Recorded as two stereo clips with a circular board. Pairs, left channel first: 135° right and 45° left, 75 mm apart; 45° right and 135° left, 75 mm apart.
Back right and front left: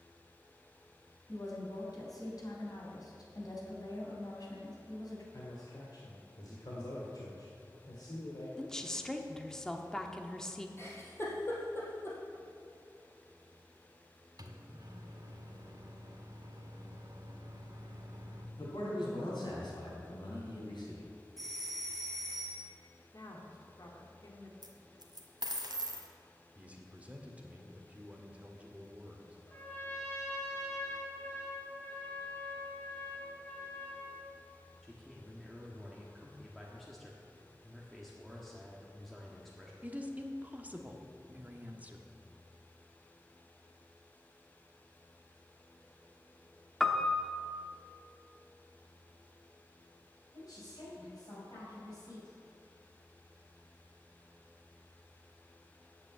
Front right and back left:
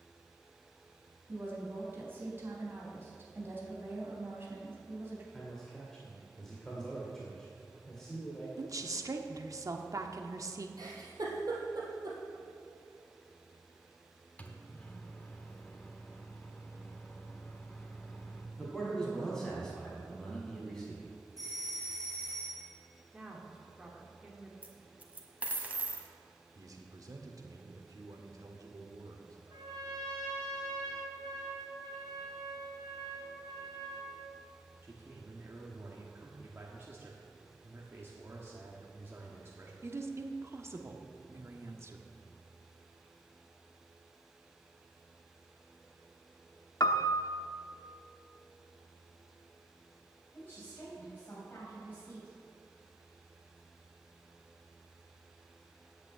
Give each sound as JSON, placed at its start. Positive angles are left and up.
{"t": 1.3, "sound": "a woman speaking", "azimuth_deg": -165, "distance_m": 3.5}
{"t": 5.3, "sound": "a man speaking", "azimuth_deg": -125, "distance_m": 2.0}
{"t": 8.6, "sound": "a woman speaking", "azimuth_deg": 145, "distance_m": 1.0}
{"t": 10.8, "sound": "a giggle", "azimuth_deg": 170, "distance_m": 3.0}
{"t": 14.4, "sound": "a microwave", "azimuth_deg": 25, "distance_m": 1.1}
{"t": 18.6, "sound": "a man speaking", "azimuth_deg": -125, "distance_m": 4.0}
{"t": 21.4, "sound": "a doorbell", "azimuth_deg": 140, "distance_m": 3.0}
{"t": 23.1, "sound": "a woman speaking", "azimuth_deg": -150, "distance_m": 1.7}
{"t": 24.6, "sound": "a dropped coin", "azimuth_deg": 65, "distance_m": 1.4}
{"t": 26.6, "sound": "a man speaking", "azimuth_deg": 115, "distance_m": 1.6}
{"t": 29.5, "sound": "a trumpet", "azimuth_deg": 150, "distance_m": 4.0}
{"t": 34.8, "sound": "a man speaking", "azimuth_deg": 140, "distance_m": 1.4}
{"t": 39.8, "sound": "a woman speaking", "azimuth_deg": 105, "distance_m": 1.1}
{"t": 46.8, "sound": "a piano", "azimuth_deg": -50, "distance_m": 0.6}
{"t": 50.3, "sound": "a woman speaking", "azimuth_deg": -110, "distance_m": 4.0}